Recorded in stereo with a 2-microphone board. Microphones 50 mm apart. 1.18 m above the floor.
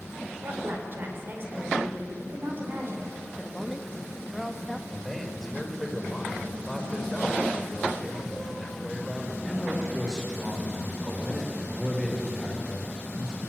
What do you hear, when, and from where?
0.4 s a woman speaking: 50° right (ahead or behind), 5.5 m
3.4 s a woman speaking: centre (ahead or behind), 2.0 m
4.9 s a man speaking: centre (ahead or behind), 6 m
9.4 s a man speaking: 15° left (ahead or behind), 5 m